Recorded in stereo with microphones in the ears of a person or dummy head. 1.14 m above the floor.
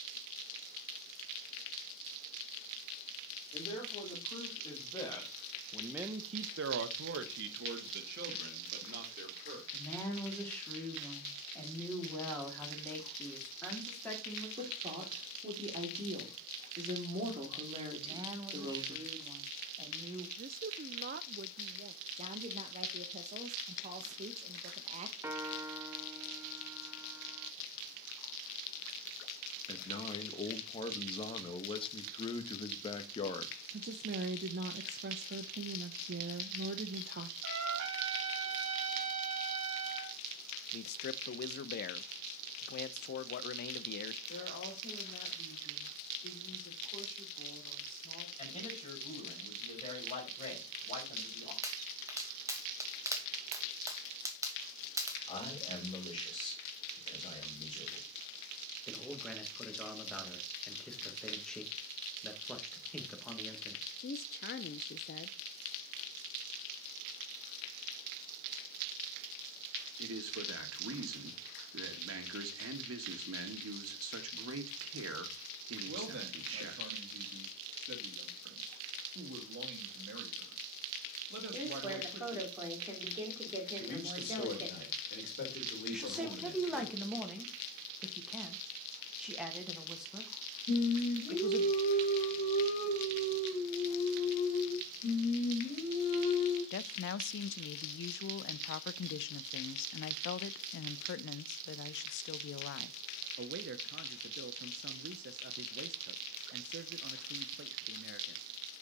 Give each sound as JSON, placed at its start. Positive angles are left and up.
{"t": 3.5, "sound": "a man speaking", "side_deg": 30, "distance_m": 3.0}
{"t": 9.7, "sound": "a woman speaking", "side_deg": 10, "distance_m": 2.0}
{"t": 14.6, "sound": "a woman speaking", "side_deg": -35, "distance_m": 2.5}
{"t": 18.0, "sound": "a woman speaking", "side_deg": -20, "distance_m": 1.2}
{"t": 20.4, "sound": "a woman speaking", "side_deg": -50, "distance_m": 0.5}
{"t": 22.2, "sound": "a woman speaking", "side_deg": -30, "distance_m": 1.3}
{"t": 25.2, "sound": "a piano", "side_deg": -10, "distance_m": 0.9}
{"t": 29.7, "sound": "a man speaking", "side_deg": 25, "distance_m": 1.1}
{"t": 33.7, "sound": "a woman speaking", "side_deg": -55, "distance_m": 0.8}
{"t": 37.4, "sound": "a trumpet", "side_deg": -70, "distance_m": 1.6}
{"t": 40.7, "sound": "a man speaking", "side_deg": 55, "distance_m": 0.6}
{"t": 44.3, "sound": "a woman speaking", "side_deg": 45, "distance_m": 4.0}
{"t": 48.4, "sound": "a man speaking", "side_deg": 40, "distance_m": 5.0}
{"t": 51.6, "sound": "a pop", "side_deg": -15, "distance_m": 1.1}
{"t": 55.3, "sound": "a man speaking", "side_deg": 40, "distance_m": 4.5}
{"t": 58.9, "sound": "a man speaking", "side_deg": 0, "distance_m": 1.6}
{"t": 64.0, "sound": "a woman speaking", "side_deg": 45, "distance_m": 0.5}
{"t": 70.0, "sound": "a man speaking", "side_deg": -75, "distance_m": 1.7}
{"t": 75.8, "sound": "a man speaking", "side_deg": -65, "distance_m": 2.0}
{"t": 81.5, "sound": "a woman speaking", "side_deg": -20, "distance_m": 3.0}
{"t": 83.8, "sound": "a man speaking", "side_deg": 60, "distance_m": 3.5}
{"t": 85.9, "sound": "a woman speaking", "side_deg": 0, "distance_m": 1.7}
{"t": 90.7, "sound": "singing", "side_deg": 35, "distance_m": 3.0}
{"t": 96.7, "sound": "a woman speaking", "side_deg": 65, "distance_m": 0.6}
{"t": 103.4, "sound": "a man speaking", "side_deg": -55, "distance_m": 0.8}